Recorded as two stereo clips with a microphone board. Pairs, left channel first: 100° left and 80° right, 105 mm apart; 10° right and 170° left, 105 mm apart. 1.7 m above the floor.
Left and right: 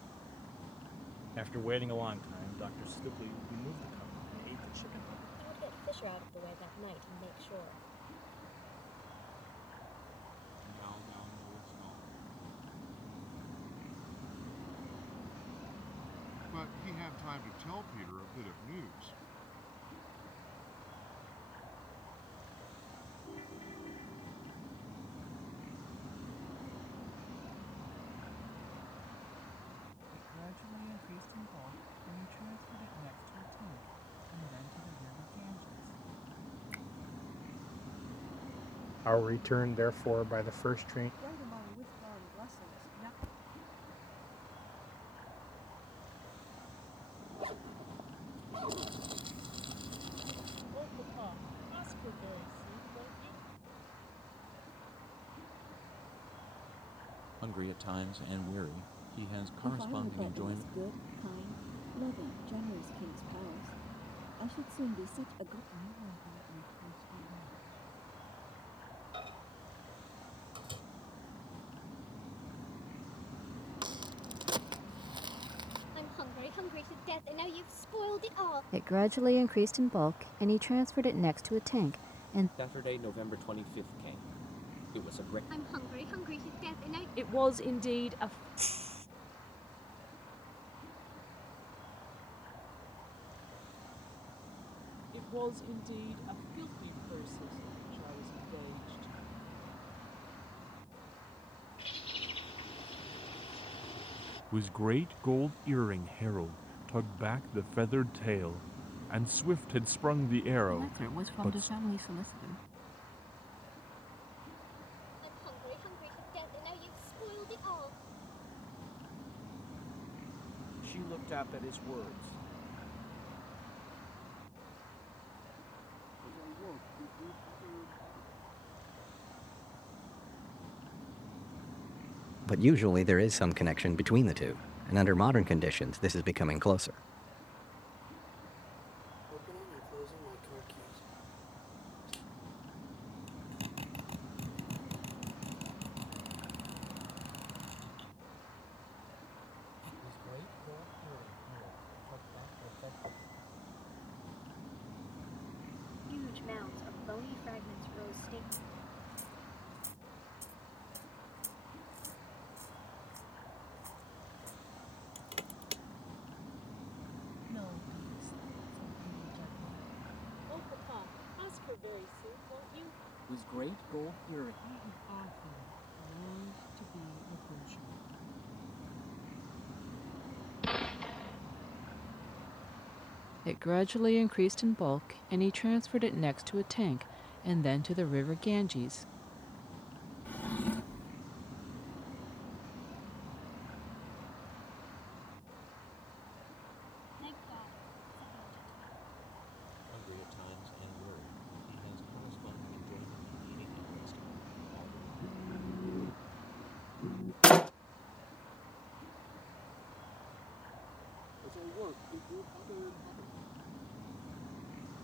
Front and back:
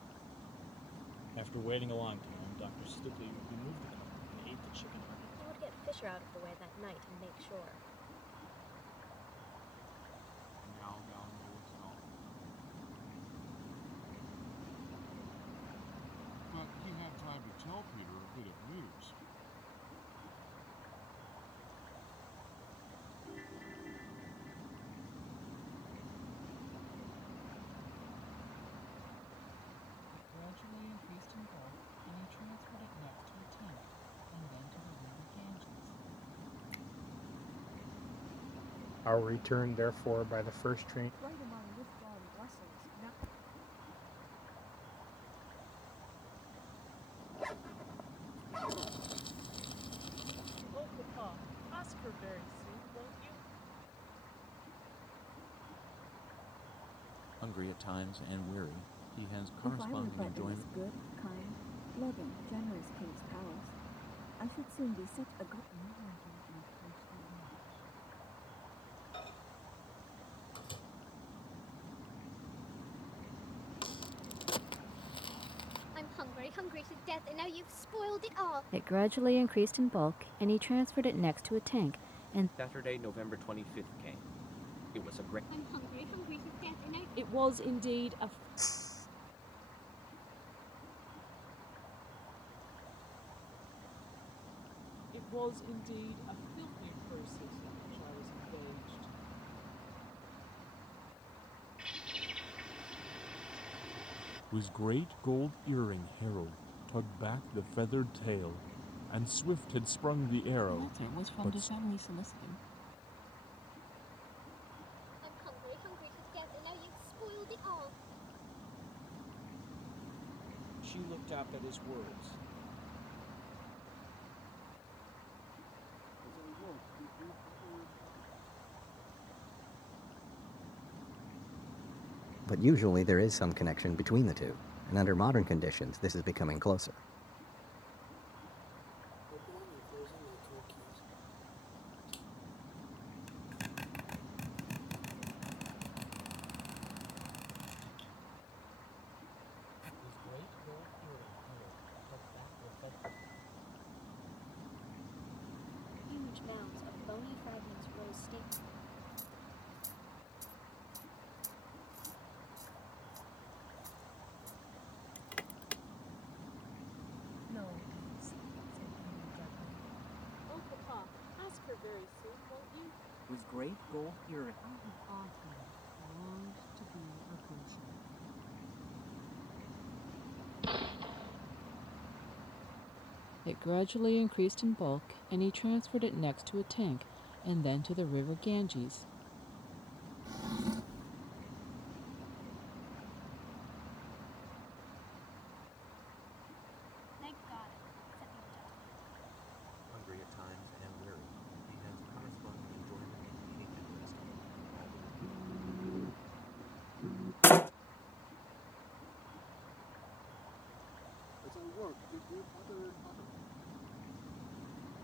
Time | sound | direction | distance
1.4 | a man speaking | straight ahead | ?
5.4 | a woman speaking | 85° left | ?
10.6 | a man speaking | 90° right | ?
16.5 | a man speaking | straight ahead | ?
23.2 | a ringtone | 90° left | ?
30.1 | a woman speaking | 10° right | ?
36.7 | a finger snap | 5° right | ?
39.0 | a man speaking | 40° left | ?
41.2 | a woman speaking | 135° right | ?
43.2 | a thud | 130° right | ?
47.2 | a zipper | 100° right | ?
48.7 | crumpling | 45° right | ?
50.7 | a woman speaking | 100° right | ?
57.4 | a man speaking | 45° right | ?
59.6 | a woman speaking | 75° right | ?
65.7 | a woman speaking | 30° right | ?
69.1 | a microwave | 45° right | ?
73.8 | a crack | 35° right | ?
76.0 | a woman speaking | 80° left | ?
78.7 | a woman speaking | 125° right | ?
82.6 | a man speaking | 70° left | ?
85.5 | a woman speaking | 5° left | ?
87.2 | a woman speaking | 175° right | ?
88.6 | breaking glass | 65° right | ?
95.1 | a woman speaking | 45° right | ?
101.8 | a bird | 90° left | ?
104.5 | a man speaking | 5° right | ?
110.7 | a woman speaking | 5° right | ?
115.2 | a woman speaking | 130° left | ?
120.8 | a woman speaking | 170° left | ?
126.2 | a man speaking | 25° left | ?
132.5 | a man speaking | 10° left | ?
139.3 | keys jangling | 15° left | ?
143.3 | a zipper | 100° right | ?
150.0 | a man speaking | 35° right | ?
153.0 | a piano | 90° right | ?
156.1 | a woman speaking | 25° left | ?
158.5 | a dropped coin | 140° right | ?
165.2 | crushing | 85° right | ?
167.5 | a woman speaking | 125° right | ?
170.5 | a woman speaking | 55° right | ?
173.3 | a man speaking | 50° left | ?
174.6 | a woman speaking | 120° left | ?
180.6 | a gunshot | 175° right | ?
183.4 | a woman speaking | 15° left | ?
190.2 | a drawer | 165° left | ?
197.2 | a woman speaking | 75° left | ?
199.9 | a man speaking | 110° left | ?
205.2 | a phone buzzing | 115° left | ?
207.4 | a door slam | 30° left | ?
211.4 | a man speaking | 60° right | ?